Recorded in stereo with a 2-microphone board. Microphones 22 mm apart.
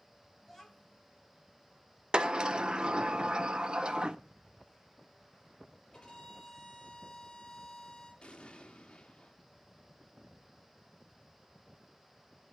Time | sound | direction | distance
0.4 | a child speaking | 5° left (ahead or behind) | 3 m
2.1 | a sliding door | 40° right (ahead or behind) | 0.6 m
5.9 | a violin | 30° left (ahead or behind) | 5.5 m
8.2 | an explosion | 45° left (ahead or behind) | 1.3 m